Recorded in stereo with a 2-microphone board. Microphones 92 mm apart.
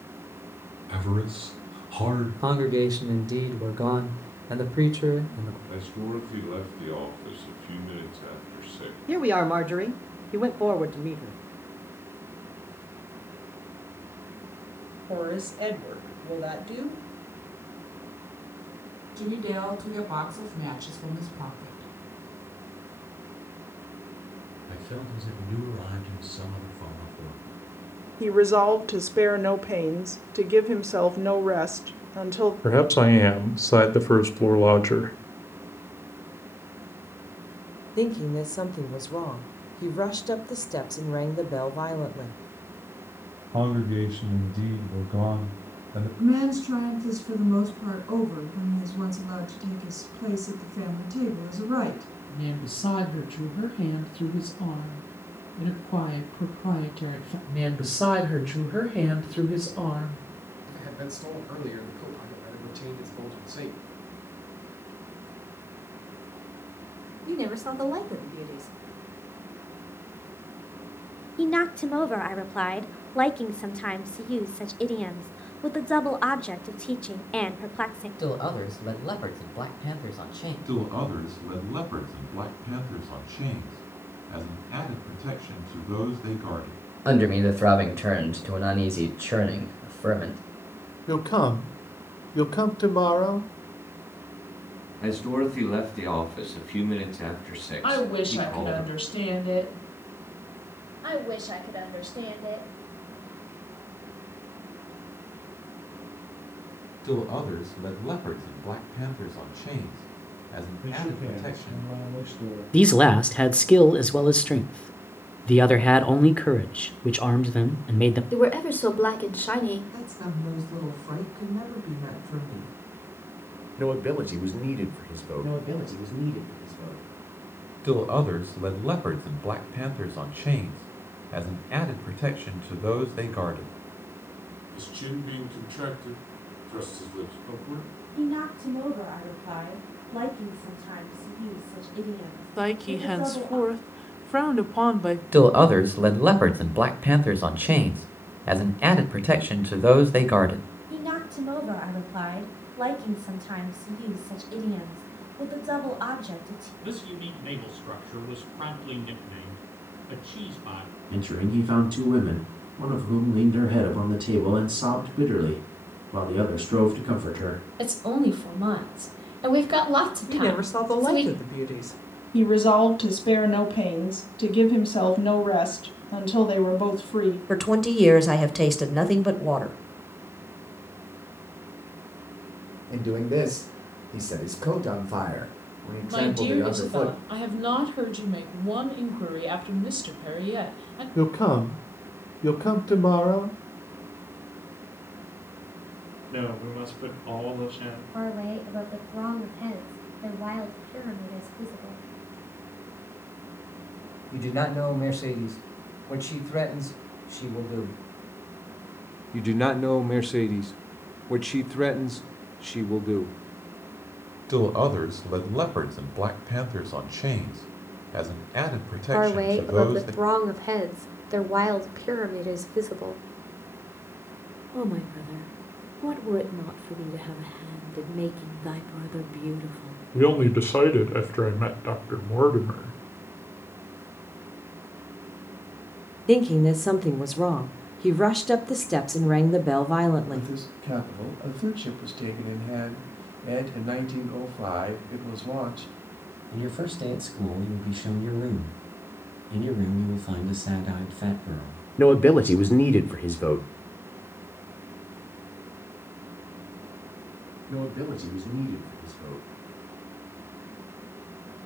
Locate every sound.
0.9 s a man speaking: 75° right (ahead or behind), 4.5 m
2.4 s a man speaking: 40° right (ahead or behind), 1.6 m
5.7 s a man speaking: 80° right, 5 m
9.1 s a man speaking: 20° right (ahead or behind), 0.9 m
15.1 s a woman speaking: 65° right (ahead or behind), 2.5 m
19.2 s a woman speaking: 45° right (ahead or behind), 5 m
24.7 s a man speaking: 75° right (ahead or behind), 5.5 m
28.2 s a woman speaking: 30° right (ahead or behind), 0.9 m
32.6 s a man speaking: 35° left (ahead or behind), 1.1 m
38.0 s a woman speaking: 45° left (ahead or behind), 1.2 m
43.5 s a man speaking: 55° right (ahead or behind), 1.8 m
46.2 s a woman speaking: 35° right (ahead or behind), 5 m
52.3 s a woman speaking: 75° left (ahead or behind), 3 m
57.5 s a woman speaking: centre (ahead or behind), 2.0 m
60.7 s a man speaking: 45° right (ahead or behind), 3 m
67.3 s a woman speaking: 35° right (ahead or behind), 1.5 m
71.4 s a woman speaking: 10° left (ahead or behind), 0.7 m
78.2 s a man speaking: 50° left (ahead or behind), 2.5 m
80.7 s a man speaking: 40° right (ahead or behind), 5 m
87.0 s a man speaking: 30° right (ahead or behind), 1.5 m
91.1 s a man speaking: 45° left (ahead or behind), 1.2 m
95.0 s a man speaking: 5° left (ahead or behind), 3.5 m
97.8 s a woman speaking: 75° left (ahead or behind), 4 m
101.0 s a woman speaking: 45° right (ahead or behind), 1.8 m
107.0 s a man speaking: 35° left (ahead or behind), 2.5 m
110.8 s a man speaking: 30° right (ahead or behind), 2 m
112.7 s a man speaking: 10° left (ahead or behind), 1.0 m
118.3 s a woman speaking: 20° left (ahead or behind), 1.6 m
119.9 s a woman speaking: 50° right (ahead or behind), 5 m
123.8 s a man speaking: 20° right (ahead or behind), 1.4 m
125.4 s a man speaking: 50° right (ahead or behind), 3 m
127.8 s a man speaking: 20° right (ahead or behind), 1.9 m
134.7 s a man speaking: 60° right (ahead or behind), 4.5 m
138.2 s a woman speaking: 60° right (ahead or behind), 2.5 m
142.6 s a woman speaking: centre (ahead or behind), 0.8 m
145.3 s a man speaking: 20° right (ahead or behind), 1.4 m
150.9 s a woman speaking: 50° right (ahead or behind), 3 m
156.8 s a man speaking: 75° right (ahead or behind), 4.5 m
161.1 s a man speaking: 60° right (ahead or behind), 3.5 m
167.8 s a woman speaking: 60° right (ahead or behind), 2.5 m
170.3 s a woman speaking: 35° left (ahead or behind), 1.6 m
172.3 s a woman speaking: 70° left (ahead or behind), 2.5 m
177.5 s a woman speaking: centre (ahead or behind), 1.9 m
182.9 s a man speaking: 45° right (ahead or behind), 1.8 m
186.1 s a woman speaking: 60° right (ahead or behind), 2 m
191.2 s a man speaking: 40° left (ahead or behind), 1.0 m
196.3 s a man speaking: 75° right (ahead or behind), 5 m
198.1 s a woman speaking: 25° right (ahead or behind), 3 m
204.3 s a man speaking: 30° left (ahead or behind), 2.5 m
209.3 s a man speaking: centre (ahead or behind), 0.7 m
214.5 s a man speaking: 40° right (ahead or behind), 1.7 m
219.1 s a woman speaking: 35° right (ahead or behind), 1.1 m
224.7 s a woman speaking: 20° right (ahead or behind), 1.4 m
230.1 s a man speaking: 25° left (ahead or behind), 1.5 m
236.3 s a woman speaking: centre (ahead or behind), 1.0 m
240.3 s a man speaking: 60° right (ahead or behind), 3 m
246.5 s a man speaking: 65° right (ahead or behind), 2.5 m
252.0 s a man speaking: 20° left (ahead or behind), 0.9 m
257.7 s a man speaking: 55° right (ahead or behind), 4.5 m